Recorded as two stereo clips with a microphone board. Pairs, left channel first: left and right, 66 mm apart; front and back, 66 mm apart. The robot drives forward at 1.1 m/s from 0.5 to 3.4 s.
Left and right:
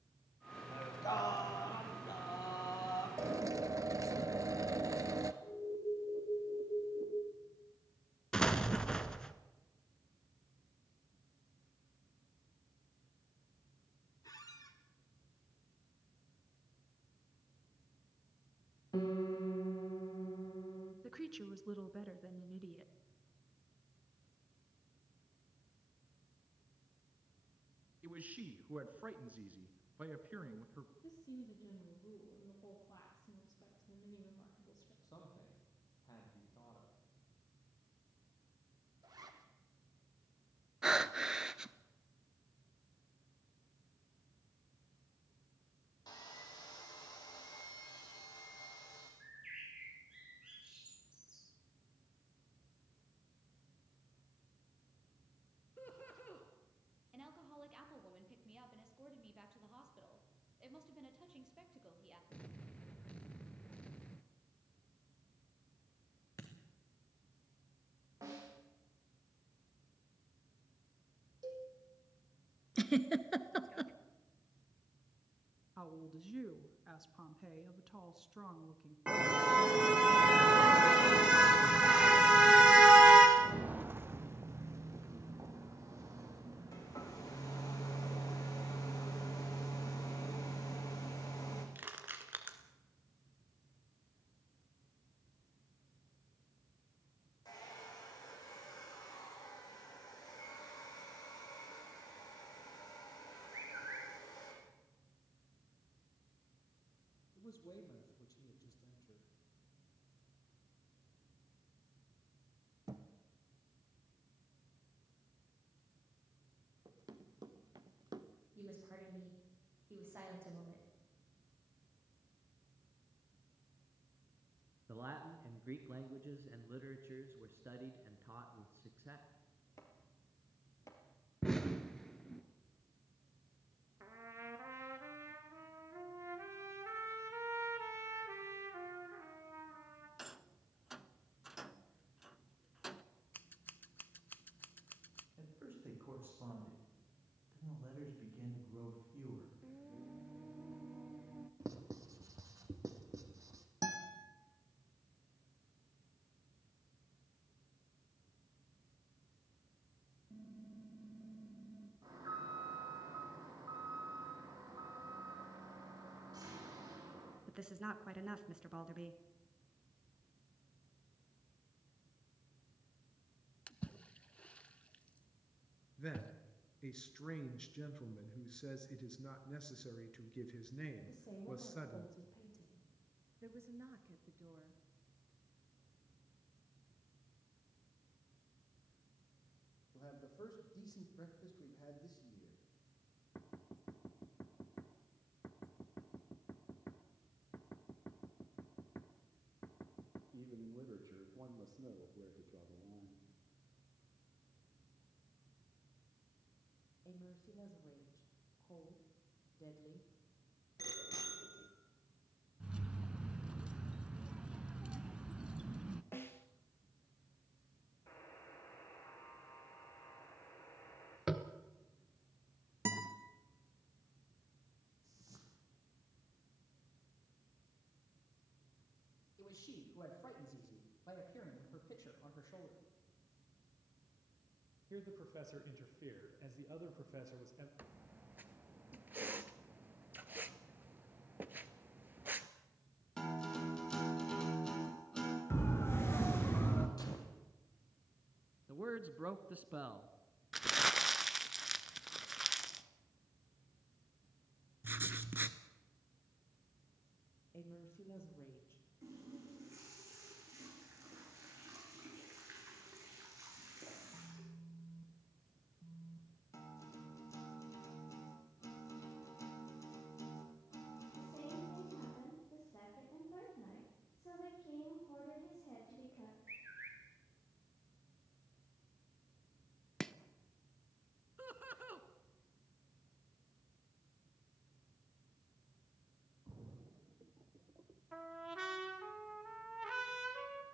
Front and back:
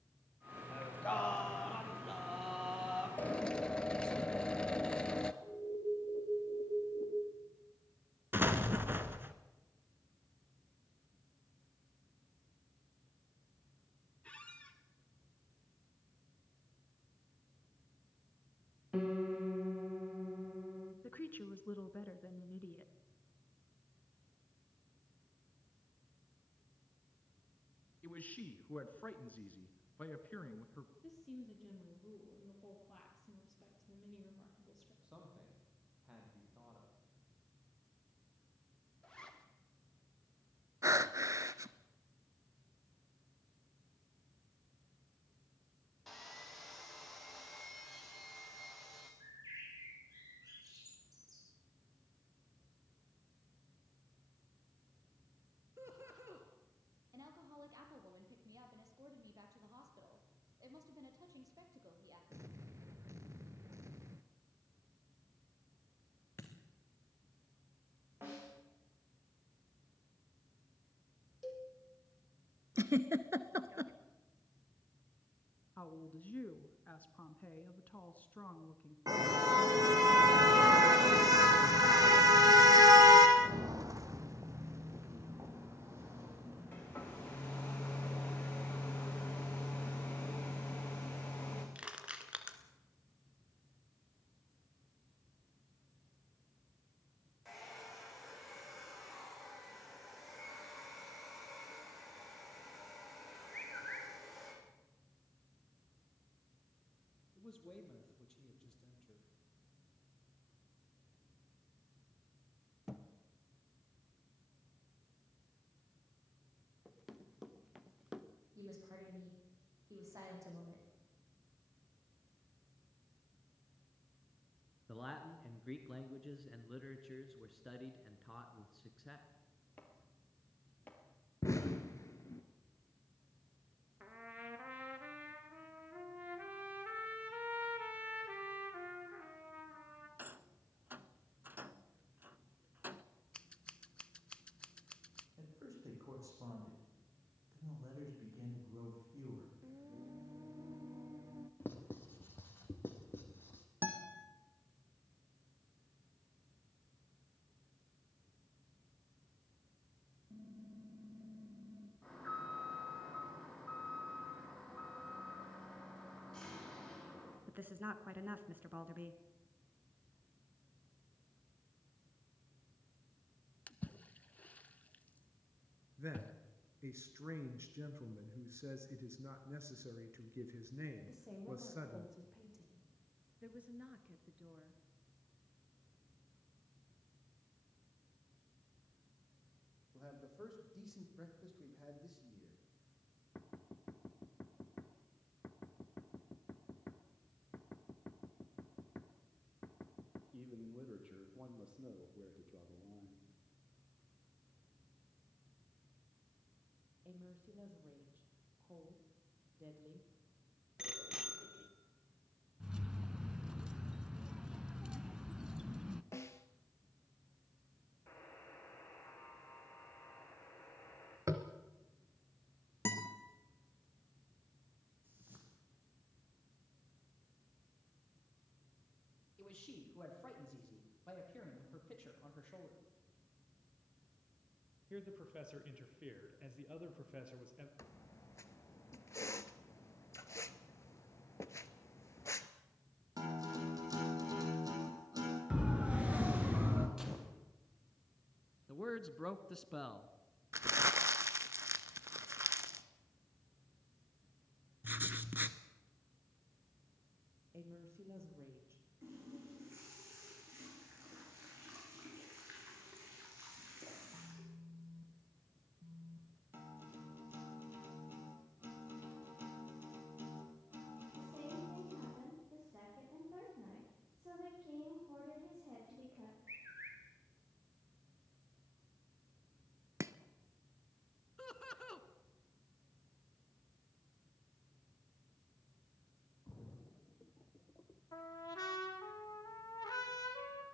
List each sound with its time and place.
0.7 s singing: 60° left, 3.5 m; by 3.1 s 105° left, 3.5 m
3.2 s a drill: 60° right, 1.1 m; by 5.3 s 75° right, 1.1 m
5.4 s an alarm: 55° left, 5 m
8.3 s an explosion: 160° left, 1.2 m
14.2 s a squeak: 70° left, 1.4 m
18.9 s a piano: 105° left, 2.5 m
21.0 s a woman speaking: 5° right, 1.3 m
28.0 s a man speaking: 45° right, 1.7 m
31.0 s a woman speaking: 85° left, 3.5 m
35.0 s a man speaking: 105° left, 5 m
39.0 s a zipper: 75° right, 2 m
40.8 s breathing: 170° right, 0.7 m
46.1 s sawing: 90° left, 4 m
49.2 s a bird: 165° right, 8 m
55.8 s laughter: 145° left, 2 m
57.1 s a woman speaking: 170° right, 3.5 m
62.3 s an explosion: 155° left, 1.0 m
66.4 s a dropped coin: 50° left, 2.5 m
68.2 s a snare drum: 125° right, 9 m
71.4 s a cowbell: 90° right, 4 m
72.8 s a giggle: 175° left, 0.8 m
75.8 s a woman speaking: 15° right, 1.2 m
79.1 s a car horn: 165° right, 4 m
83.4 s footsteps: 170° right, 0.8 m; by 87.7 s 130° right, 7 m
86.7 s a hair dryer: 65° left, 4 m
91.8 s crushing: 120° right, 2.0 m
97.5 s a hair dryer: 95° left, 6.5 m
103.5 s a bird: 70° right, 4 m
107.3 s a man speaking: 80° left, 4.5 m
112.9 s a thud: 95° right, 1.6 m
116.8 s running footsteps: 90° right, 2.5 m; by 118.3 s 100° right, 1.4 m
118.5 s a woman speaking: 145° right, 9 m
124.9 s a man speaking: 90° right, 1.7 m
129.8 s chopping: 65° left, 3 m
131.4 s an explosion: 10° left, 1.7 m
134.0 s a trumpet: 120° right, 1.8 m
140.2 s a rattle: 170° right, 0.6 m
143.3 s scissors: 55° left, 0.5 m
145.4 s a man speaking: 150° right, 8.5 m
149.6 s singing: 160° right, 1.0 m
151.6 s writing: 55° right, 2.5 m
153.8 s a guitar: 120° right, 3 m
160.3 s typing on a keyboard: 170° right, 2.5 m
162.0 s an alarm: 80° right, 9.5 m
167.5 s a woman speaking: 155° right, 1.5 m
173.7 s a splash: 35° left, 0.6 m
176.0 s a man speaking: 165° left, 2 m
181.1 s a woman speaking: 95° left, 6.5 m
183.4 s a woman speaking: 120° right, 2.5 m
189.9 s a man speaking: 95° left, 5 m
193.3 s knocking: 50° left, 1.1 m
200.3 s a man speaking: 105° right, 3.5 m
207.1 s a woman speaking: 120° left, 4 m
210.8 s a bicycle bell: 100° left, 2 m
212.6 s keys jangling: 130° right, 0.8 m
216.1 s a snare drum: 35° left, 1.1 m
218.1 s a buzzer: 55° left, 4 m
221.3 s tapping: 175° right, 1.6 m
222.8 s a guitar: 45° right, 2.5 m
225.0 s a whoosh: 120° right, 3.5 m
229.4 s a man speaking: 70° left, 5.5 m
234.9 s a man speaking: 110° right, 3 m
237.8 s a squeak: 35° right, 0.9 m
243.2 s a guitar: 170° left, 5.5 m
245.5 s a siren: 110° left, 2.5 m; by 246.9 s 135° left, 2.5 m
247.0 s a gunshot: 100° left, 3 m
248.7 s a man speaking: 75° right, 1.1 m
250.5 s crumpling: 175° right, 0.8 m
254.8 s writing: 135° right, 0.9 m
257.5 s a woman speaking: 135° left, 3.5 m
259.0 s a running tap: 130° right, 6.5 m
263.9 s a phone buzzing: 175° left, 2.5 m
266.5 s a guitar: 125° left, 4 m
271.1 s a woman speaking: 130° left, 7 m
276.5 s a bird: 140° right, 3 m
280.0 s chopping: 170° left, 0.7 m
281.4 s laughter: 65° right, 1.3 m
286.5 s a splash: 60° right, 1.2 m
288.1 s a trumpet: 10° right, 3 m